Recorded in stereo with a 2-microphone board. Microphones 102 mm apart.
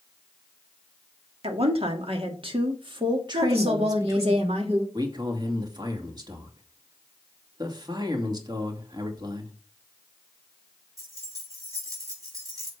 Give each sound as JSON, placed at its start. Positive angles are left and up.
{"t": 1.4, "sound": "a woman speaking", "side_deg": -75, "distance_m": 2.5}
{"t": 3.3, "sound": "a woman speaking", "side_deg": -70, "distance_m": 3.0}
{"t": 4.9, "sound": "a man speaking", "side_deg": -40, "distance_m": 2.5}
{"t": 11.0, "sound": "keys jangling", "side_deg": -35, "distance_m": 5.0}